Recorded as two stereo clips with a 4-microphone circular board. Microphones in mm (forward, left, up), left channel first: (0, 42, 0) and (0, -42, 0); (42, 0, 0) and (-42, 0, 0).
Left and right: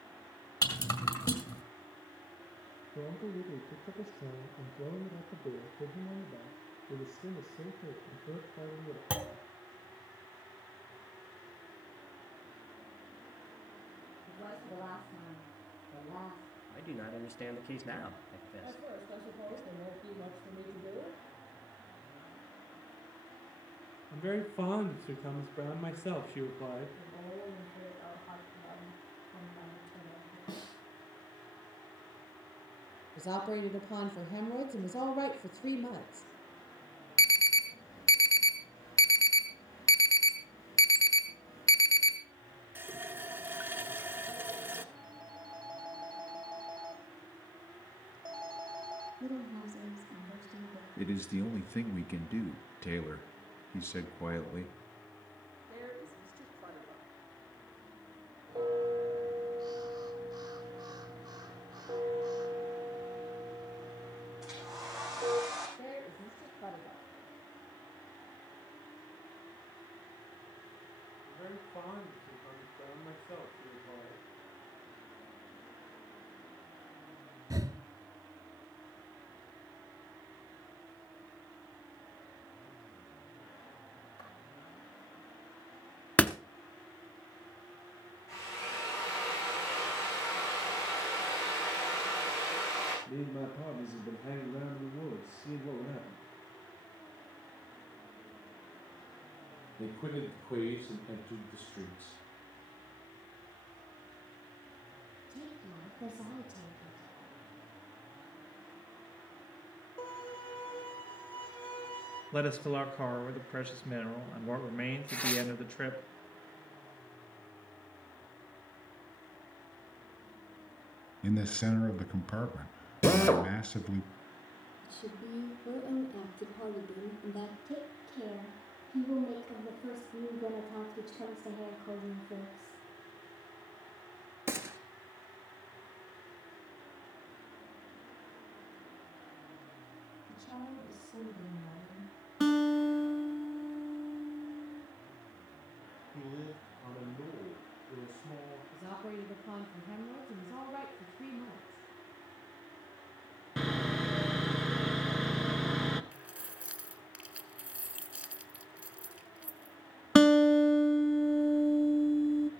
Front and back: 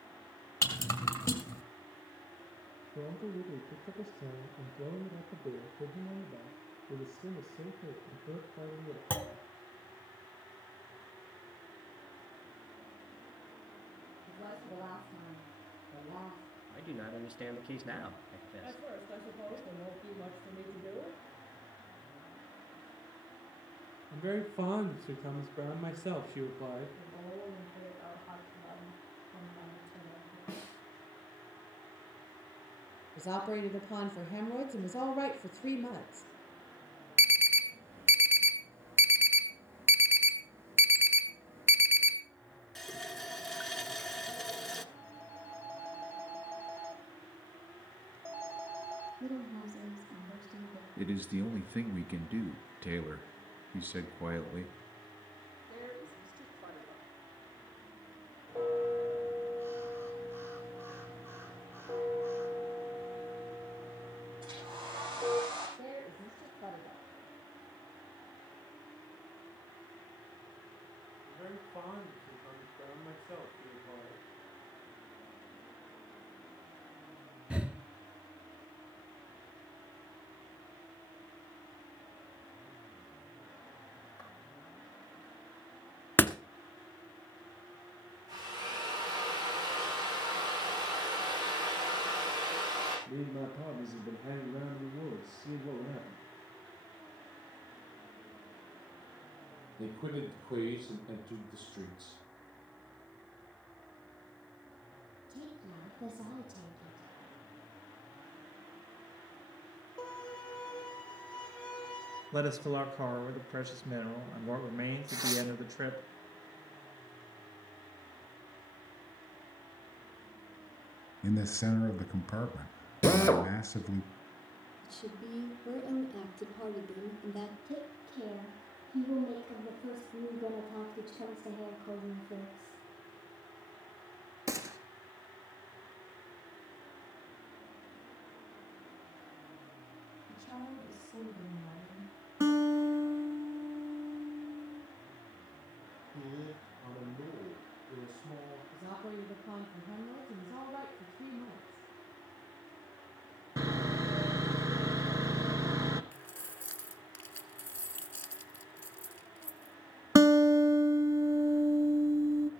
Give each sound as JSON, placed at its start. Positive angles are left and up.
{"t": 0.6, "sound": "a rattle", "azimuth_deg": 55, "distance_m": 2.0}
{"t": 3.0, "sound": "a man speaking", "azimuth_deg": 130, "distance_m": 2.5}
{"t": 9.1, "sound": "a clunk", "azimuth_deg": -35, "distance_m": 0.9}
{"t": 14.3, "sound": "a woman speaking", "azimuth_deg": 145, "distance_m": 7.5}
{"t": 16.7, "sound": "a man speaking", "azimuth_deg": 115, "distance_m": 2.0}
{"t": 18.6, "sound": "a woman speaking", "azimuth_deg": -115, "distance_m": 3.0}
{"t": 24.1, "sound": "a man speaking", "azimuth_deg": 140, "distance_m": 3.0}
{"t": 27.0, "sound": "a woman speaking", "azimuth_deg": 115, "distance_m": 8.0}
{"t": 30.5, "sound": "a snare drum", "azimuth_deg": 70, "distance_m": 8.0}
{"t": 33.2, "sound": "a woman speaking", "azimuth_deg": 55, "distance_m": 3.5}
{"t": 37.2, "sound": "an alarm", "azimuth_deg": 125, "distance_m": 1.5}
{"t": 42.8, "sound": "a running tap", "azimuth_deg": -80, "distance_m": 0.9}
{"t": 45.0, "sound": "a phone ringing", "azimuth_deg": -120, "distance_m": 3.0}
{"t": 49.2, "sound": "a woman speaking", "azimuth_deg": -150, "distance_m": 6.0}
{"t": 51.0, "sound": "a man speaking", "azimuth_deg": 125, "distance_m": 1.6}
{"t": 55.7, "sound": "a woman speaking", "azimuth_deg": -155, "distance_m": 6.5}
{"t": 58.5, "sound": "a bell", "azimuth_deg": -120, "distance_m": 2.0}
{"t": 64.4, "sound": "a hair dryer", "azimuth_deg": -175, "distance_m": 6.5}
{"t": 65.8, "sound": "a woman speaking", "azimuth_deg": 145, "distance_m": 3.0}
{"t": 71.2, "sound": "a man speaking", "azimuth_deg": 110, "distance_m": 10.0}
{"t": 77.5, "sound": "breathing", "azimuth_deg": -110, "distance_m": 0.9}
{"t": 84.2, "sound": "footsteps", "azimuth_deg": 80, "distance_m": 8.0}
{"t": 86.2, "sound": "a door slam", "azimuth_deg": 35, "distance_m": 0.8}
{"t": 88.3, "sound": "a drill", "azimuth_deg": 140, "distance_m": 9.0}
{"t": 93.1, "sound": "a man speaking", "azimuth_deg": 140, "distance_m": 3.0}
{"t": 99.8, "sound": "a man speaking", "azimuth_deg": 160, "distance_m": 4.0}
{"t": 105.3, "sound": "a woman speaking", "azimuth_deg": -165, "distance_m": 5.5}
{"t": 110.0, "sound": "a violin", "azimuth_deg": 75, "distance_m": 4.5}
{"t": 112.3, "sound": "a man speaking", "azimuth_deg": 160, "distance_m": 2.0}
{"t": 115.1, "sound": "tearing paper", "azimuth_deg": 160, "distance_m": 0.9}
{"t": 121.2, "sound": "a man speaking", "azimuth_deg": 20, "distance_m": 1.3}
{"t": 123.0, "sound": "a drill", "azimuth_deg": 50, "distance_m": 1.7}
{"t": 124.8, "sound": "a woman speaking", "azimuth_deg": 85, "distance_m": 4.0}
{"t": 127.7, "sound": "a woman speaking", "azimuth_deg": -175, "distance_m": 6.0}
{"t": 134.5, "sound": "a gunshot", "azimuth_deg": -145, "distance_m": 1.5}
{"t": 140.3, "sound": "a woman speaking", "azimuth_deg": 70, "distance_m": 6.5}
{"t": 142.4, "sound": "a guitar", "azimuth_deg": 180, "distance_m": 1.5}
{"t": 146.1, "sound": "a man speaking", "azimuth_deg": 160, "distance_m": 6.5}
{"t": 148.7, "sound": "a woman speaking", "azimuth_deg": 175, "distance_m": 3.0}
{"t": 153.6, "sound": "sawing", "azimuth_deg": 175, "distance_m": 1.0}
{"t": 156.1, "sound": "keys jangling", "azimuth_deg": -30, "distance_m": 1.0}
{"t": 160.2, "sound": "a guitar", "azimuth_deg": 165, "distance_m": 0.6}